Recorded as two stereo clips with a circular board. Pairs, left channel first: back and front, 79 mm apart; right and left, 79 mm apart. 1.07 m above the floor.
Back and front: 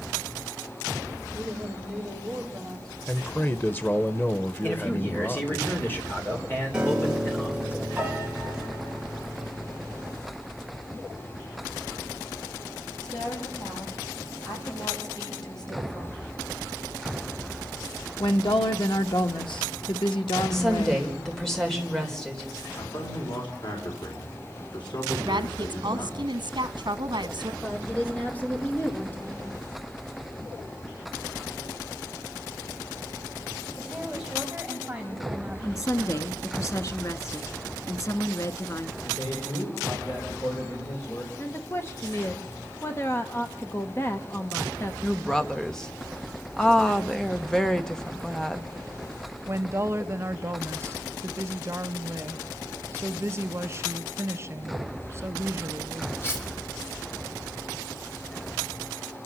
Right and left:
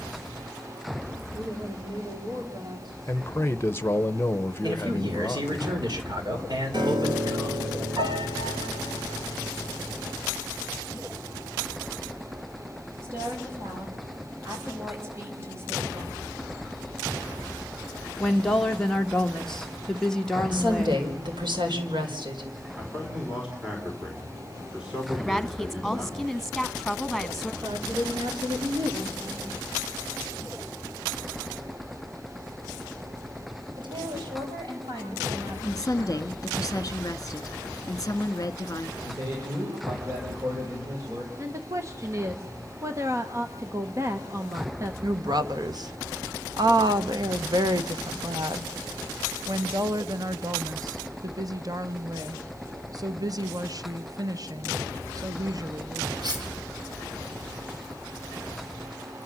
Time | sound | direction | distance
1.3 | a woman speaking | 95° left | 3 m
3.1 | a man speaking | 130° right | 0.9 m
4.6 | a man speaking | 115° left | 4.5 m
6.7 | a piano | 75° left | 2.5 m
13.0 | a woman speaking | 145° left | 6 m
18.2 | a woman speaking | 175° right | 1.3 m
20.4 | a woman speaking | 95° left | 4.5 m
22.8 | a man speaking | 165° left | 4 m
25.2 | a woman speaking | straight ahead | 1.4 m
27.6 | a woman speaking | 110° left | 3.5 m
33.8 | a woman speaking | 85° left | 5 m
35.6 | a woman speaking | 135° right | 1.4 m
39.0 | a man speaking | 135° left | 6 m
41.4 | a woman speaking | 130° left | 1.2 m
45.0 | a woman speaking | 100° left | 1.1 m
49.5 | a woman speaking | 55° left | 0.9 m
56.2 | cutlery clinking | 120° left | 5.5 m